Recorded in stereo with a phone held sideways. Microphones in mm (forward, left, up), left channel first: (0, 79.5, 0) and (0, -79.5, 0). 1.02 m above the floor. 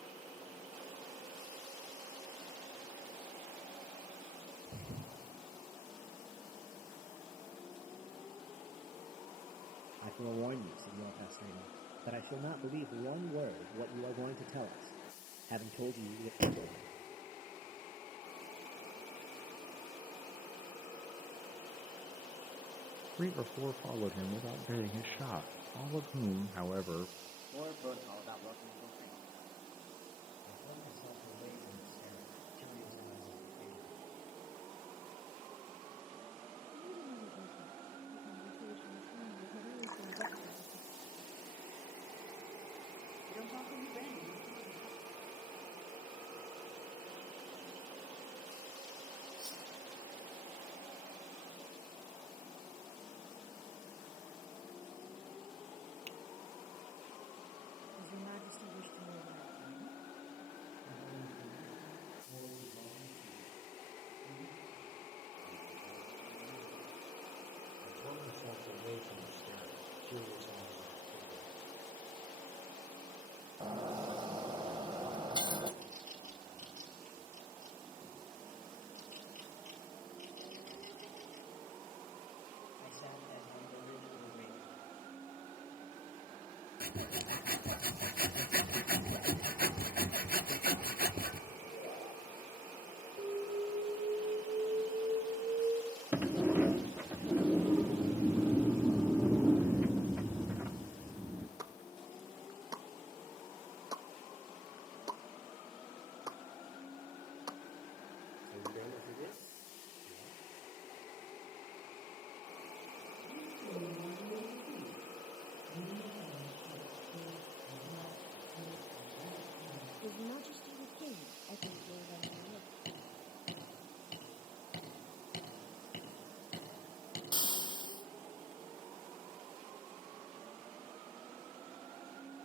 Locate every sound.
4.7 s a thud: 75° right (ahead or behind), 2.0 m
10.0 s a man speaking: 60° right (ahead or behind), 0.7 m
16.4 s a door slam: 60° right (ahead or behind), 1.4 m
23.2 s a man speaking: 10° right (ahead or behind), 0.7 m
27.5 s a man speaking: 25° right (ahead or behind), 2.5 m
30.4 s a man speaking: 65° left (ahead or behind), 7 m
36.7 s a woman speaking: 40° right (ahead or behind), 1.2 m
39.8 s dripping: 20° left (ahead or behind), 0.6 m
43.3 s a woman speaking: 5° left (ahead or behind), 3 m
49.4 s cutlery clinking: 30° right (ahead or behind), 9.5 m
56.1 s a finger snap: 45° right (ahead or behind), 0.7 m
58.0 s a woman speaking: 60° right (ahead or behind), 1.5 m
60.9 s a man speaking: 50° left (ahead or behind), 8.5 m
67.8 s a man speaking: 45° right (ahead or behind), 4.5 m
73.6 s breaking glass: 30° right (ahead or behind), 2.5 m
75.8 s a bird: 55° right (ahead or behind), 7.5 m
82.8 s a man speaking: 60° left (ahead or behind), 6.5 m
86.8 s sawing: 85° right, 1.8 m
91.5 s a zipper: 85° left, 8.5 m
93.2 s an alarm: 75° right (ahead or behind), 4 m
96.1 s a sliding door: 10° right (ahead or behind), 1.2 m
101.6 s a pop: 25° right (ahead or behind), 0.8 m
108.5 s a man speaking: 65° right (ahead or behind), 2.5 m
113.2 s a woman speaking: 50° left (ahead or behind), 9 m
120.0 s a woman speaking: 40° left (ahead or behind), 1.1 m
121.6 s hammering: 75° left (ahead or behind), 6.5 m
127.3 s frying: 30° left (ahead or behind), 2 m